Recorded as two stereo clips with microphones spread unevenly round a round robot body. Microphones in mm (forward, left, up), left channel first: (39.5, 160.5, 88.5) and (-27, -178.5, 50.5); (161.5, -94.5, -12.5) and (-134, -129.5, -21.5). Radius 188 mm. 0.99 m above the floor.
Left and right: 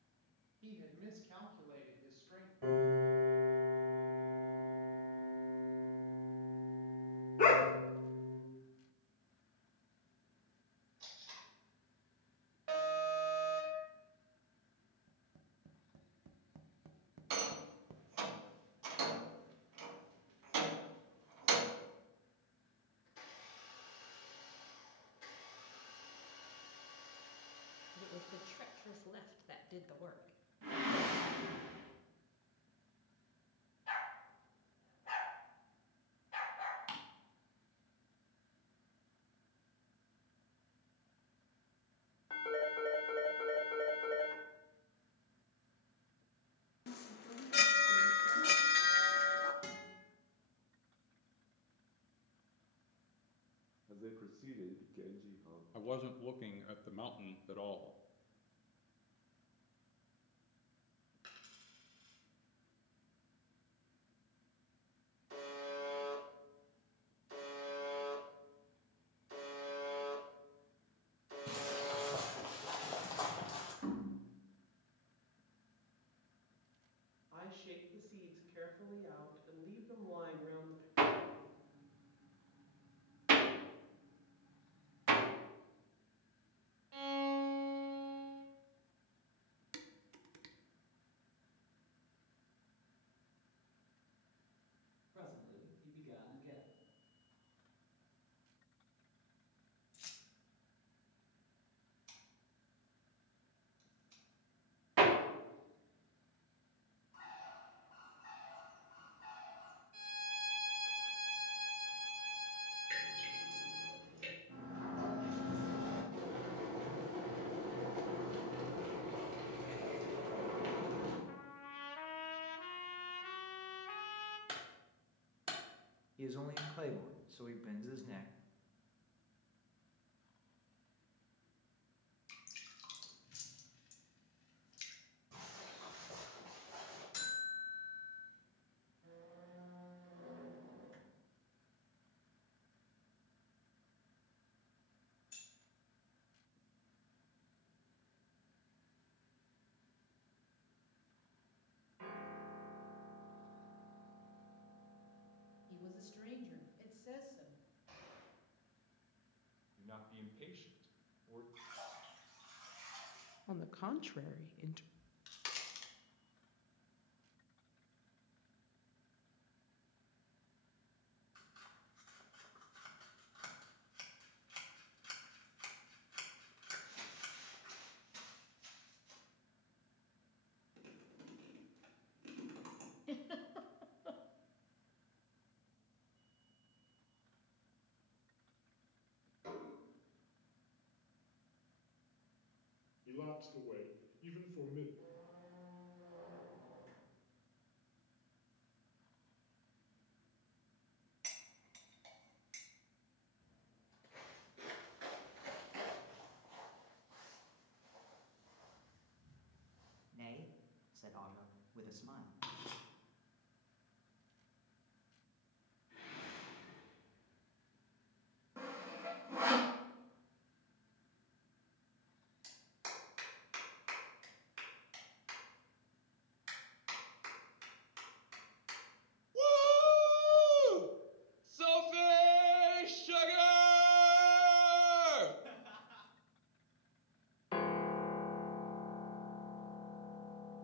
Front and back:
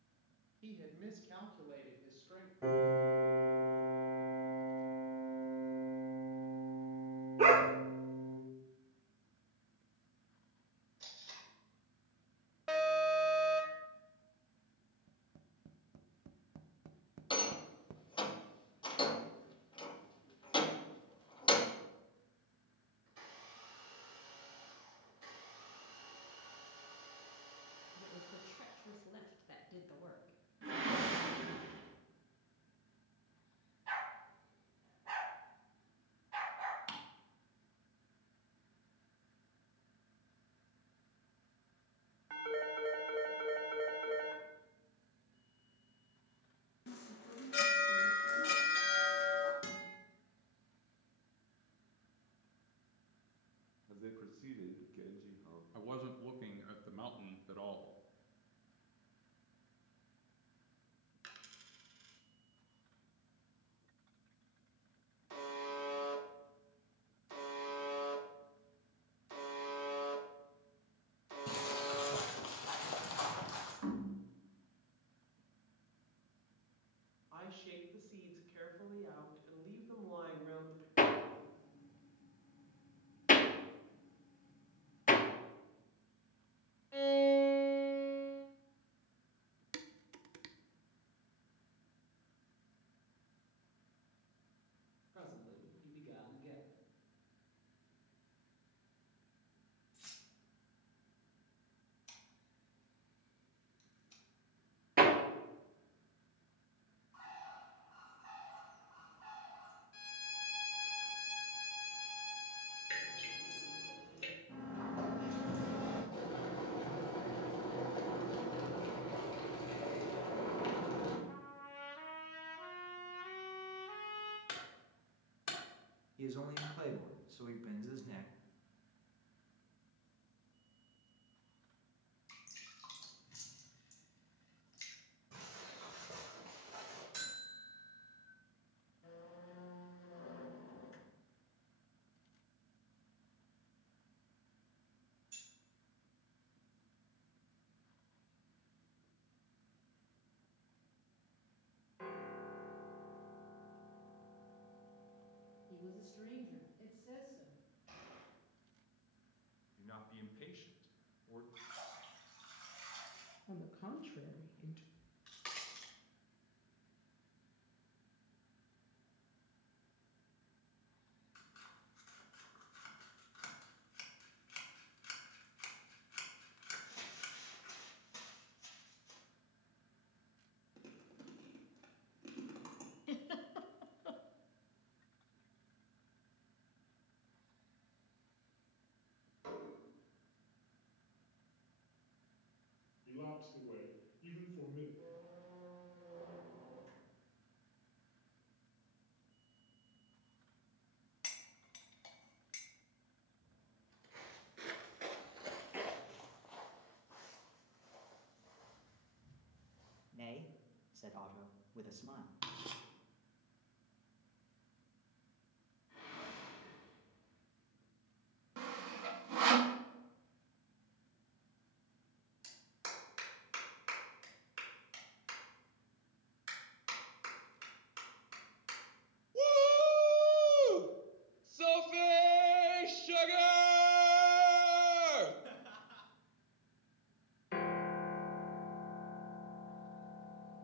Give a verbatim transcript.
He had miscalculated his strength. It was the treacherous lift that did the work. As they proceeded, Genji hung. I wasn't looking at the mountain at all. I shake the seeds carefully out and leave them lying round the Presently, he began again. He is only a playboy, so he bends his neck. He was a stranger. It says so. Do not be impatient, or... On the contrary, inter- He lapsed away, even for minutes. Nay, said Otto, with a smile. Woo! Sophie Sugar!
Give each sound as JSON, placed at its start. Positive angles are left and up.
{"t": 0.6, "sound": "a woman speaking", "azimuth_deg": -140, "distance_m": 1.4}
{"t": 2.6, "sound": "a piano", "azimuth_deg": -95, "distance_m": 3.5}
{"t": 7.4, "sound": "a dog barking", "azimuth_deg": 125, "distance_m": 0.6}
{"t": 11.0, "sound": "tape being pulled", "azimuth_deg": -125, "distance_m": 4.0}
{"t": 12.7, "sound": "an alarm", "azimuth_deg": -85, "distance_m": 1.5}
{"t": 15.1, "sound": "tapping", "azimuth_deg": -135, "distance_m": 0.5}
{"t": 17.3, "sound": "a rattle", "azimuth_deg": -70, "distance_m": 0.8}
{"t": 23.1, "sound": "a blender", "azimuth_deg": 130, "distance_m": 2.0}
{"t": 27.9, "sound": "a woman speaking", "azimuth_deg": 45, "distance_m": 1.1}
{"t": 30.6, "sound": "a whoosh", "azimuth_deg": -125, "distance_m": 1.6}
{"t": 33.9, "sound": "a dog barking", "azimuth_deg": 145, "distance_m": 2.5}
{"t": 36.9, "sound": "ticking", "azimuth_deg": -120, "distance_m": 1.7}
{"t": 42.3, "sound": "a phone ringing", "azimuth_deg": 155, "distance_m": 1.2}
{"t": 46.9, "sound": "a chime", "azimuth_deg": 30, "distance_m": 0.7}
{"t": 49.6, "sound": "a guitar", "azimuth_deg": -40, "distance_m": 1.6}
{"t": 53.9, "sound": "a man speaking", "azimuth_deg": -175, "distance_m": 0.7}
{"t": 55.7, "sound": "a man speaking", "azimuth_deg": 150, "distance_m": 0.5}
{"t": 61.2, "sound": "a dropped coin", "azimuth_deg": 180, "distance_m": 1.1}
{"t": 65.3, "sound": "a buzzer", "azimuth_deg": -155, "distance_m": 1.6}
{"t": 71.5, "sound": "footsteps", "azimuth_deg": -40, "distance_m": 1.4}
{"t": 73.8, "sound": "knocking", "azimuth_deg": -165, "distance_m": 3.0}
{"t": 77.3, "sound": "a woman speaking", "azimuth_deg": -160, "distance_m": 2.0}
{"t": 81.0, "sound": "hammering", "azimuth_deg": -60, "distance_m": 0.8}
{"t": 86.9, "sound": "a violin", "azimuth_deg": -75, "distance_m": 1.0}
{"t": 89.7, "sound": "dishes clattering", "azimuth_deg": -145, "distance_m": 0.5}
{"t": 95.1, "sound": "a man speaking", "azimuth_deg": -135, "distance_m": 3.5}
{"t": 99.9, "sound": "keys jangling", "azimuth_deg": 95, "distance_m": 1.2}
{"t": 102.1, "sound": "scissors", "azimuth_deg": -60, "distance_m": 2.5}
{"t": 105.0, "sound": "hammering", "azimuth_deg": -115, "distance_m": 1.3}
{"t": 107.1, "sound": "a bird", "azimuth_deg": 140, "distance_m": 4.0}
{"t": 109.9, "sound": "a violin", "azimuth_deg": -30, "distance_m": 2.5}
{"t": 112.9, "sound": "dripping", "azimuth_deg": -60, "distance_m": 4.0}
{"t": 114.5, "sound": "a sliding door", "azimuth_deg": -90, "distance_m": 4.0}
{"t": 116.1, "sound": "boiling", "azimuth_deg": -65, "distance_m": 2.5}
{"t": 121.3, "sound": "a trumpet", "azimuth_deg": 85, "distance_m": 0.8}
{"t": 124.5, "sound": "a clunk", "azimuth_deg": -25, "distance_m": 2.5}
{"t": 126.2, "sound": "a man speaking", "azimuth_deg": 175, "distance_m": 1.0}
{"t": 132.3, "sound": "dripping", "azimuth_deg": 80, "distance_m": 1.0}
{"t": 135.3, "sound": "footsteps", "azimuth_deg": -135, "distance_m": 4.0}
{"t": 137.1, "sound": "a buzzer", "azimuth_deg": 140, "distance_m": 3.0}
{"t": 139.0, "sound": "a squeak", "azimuth_deg": -40, "distance_m": 0.7}
{"t": 145.3, "sound": "keys jangling", "azimuth_deg": 145, "distance_m": 3.5}
{"t": 152.0, "sound": "a piano", "azimuth_deg": -80, "distance_m": 4.0}
{"t": 155.7, "sound": "a woman speaking", "azimuth_deg": 85, "distance_m": 1.5}
{"t": 157.9, "sound": "a gunshot", "azimuth_deg": -110, "distance_m": 2.5}
{"t": 159.8, "sound": "a man speaking", "azimuth_deg": -35, "distance_m": 1.2}
{"t": 161.5, "sound": "a splash", "azimuth_deg": -135, "distance_m": 1.6}
{"t": 163.5, "sound": "a woman speaking", "azimuth_deg": 70, "distance_m": 0.5}
{"t": 164.9, "sound": "a crack", "azimuth_deg": 95, "distance_m": 1.3}
{"t": 171.3, "sound": "scissors", "azimuth_deg": -25, "distance_m": 1.7}
{"t": 176.8, "sound": "crumpling", "azimuth_deg": -70, "distance_m": 4.0}
{"t": 180.8, "sound": "chewing", "azimuth_deg": -95, "distance_m": 1.9}
{"t": 183.1, "sound": "a giggle", "azimuth_deg": -10, "distance_m": 0.6}
{"t": 189.4, "sound": "dishes clattering", "azimuth_deg": -165, "distance_m": 3.0}
{"t": 193.1, "sound": "a man speaking", "azimuth_deg": 55, "distance_m": 3.0}
{"t": 195.0, "sound": "a squeak", "azimuth_deg": -105, "distance_m": 1.7}
{"t": 201.2, "sound": "cutlery clinking", "azimuth_deg": -40, "distance_m": 0.8}
{"t": 203.4, "sound": "footsteps", "azimuth_deg": 140, "distance_m": 1.8}
{"t": 210.1, "sound": "a man speaking", "azimuth_deg": -110, "distance_m": 1.0}
{"t": 212.4, "sound": "ticking", "azimuth_deg": 140, "distance_m": 0.5}
{"t": 215.9, "sound": "a whoosh", "azimuth_deg": 15, "distance_m": 2.5}
{"t": 218.6, "sound": "sawing", "azimuth_deg": 175, "distance_m": 0.6}
{"t": 222.4, "sound": "a clap", "azimuth_deg": -135, "distance_m": 4.0}
{"t": 229.3, "sound": "a shout", "azimuth_deg": -125, "distance_m": 0.6}
{"t": 235.4, "sound": "laughter", "azimuth_deg": -135, "distance_m": 1.9}
{"t": 237.5, "sound": "a piano", "azimuth_deg": 5, "distance_m": 0.5}